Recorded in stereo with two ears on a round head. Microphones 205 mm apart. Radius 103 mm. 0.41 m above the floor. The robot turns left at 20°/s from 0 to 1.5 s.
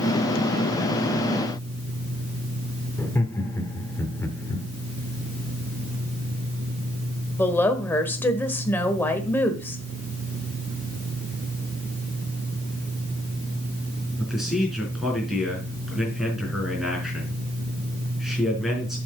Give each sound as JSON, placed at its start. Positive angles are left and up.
{"t": 3.0, "sound": "laughter", "side_deg": 10, "distance_m": 0.9}
{"t": 7.4, "sound": "a woman speaking", "side_deg": 10, "distance_m": 1.2}
{"t": 14.2, "sound": "a man speaking", "side_deg": 0, "distance_m": 4.0}